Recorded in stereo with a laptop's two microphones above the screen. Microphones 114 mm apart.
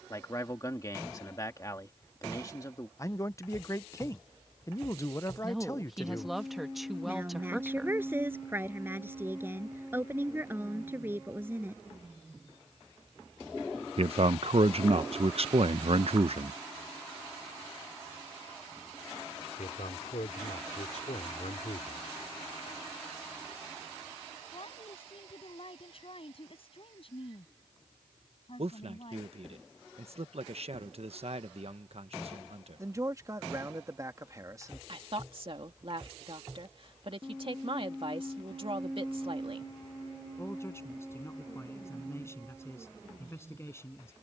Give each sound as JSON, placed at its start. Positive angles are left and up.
{"t": 0.1, "sound": "a man speaking", "side_deg": 30}
{"t": 3.0, "sound": "a man speaking", "side_deg": 25}
{"t": 5.4, "sound": "a woman speaking", "side_deg": 0}
{"t": 7.0, "sound": "a woman speaking", "side_deg": -20}
{"t": 14.0, "sound": "a man speaking", "side_deg": -60}
{"t": 19.6, "sound": "a man speaking", "side_deg": 85}
{"t": 24.5, "sound": "a woman speaking", "side_deg": 55}
{"t": 28.6, "sound": "a man speaking", "side_deg": -60}
{"t": 32.8, "sound": "a man speaking", "side_deg": -30}
{"t": 34.9, "sound": "a woman speaking", "side_deg": -50}
{"t": 40.4, "sound": "a man speaking", "side_deg": 25}